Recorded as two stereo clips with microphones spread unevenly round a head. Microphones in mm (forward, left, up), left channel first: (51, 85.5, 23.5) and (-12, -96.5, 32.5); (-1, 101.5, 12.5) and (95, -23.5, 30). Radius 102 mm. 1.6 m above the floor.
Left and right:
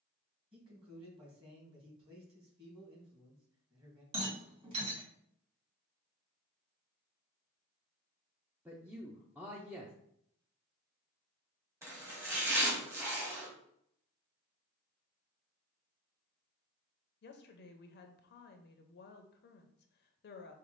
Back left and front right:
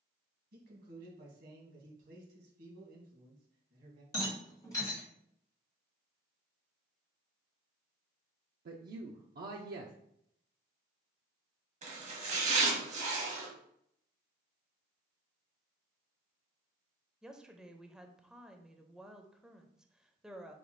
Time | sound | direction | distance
0.5 | a man speaking | 45° right | 1.8 m
4.1 | a rattle | 160° right | 1.8 m
8.7 | a man speaking | 25° right | 0.5 m
11.8 | chopping | 35° right | 1.4 m
17.2 | a woman speaking | 35° left | 0.6 m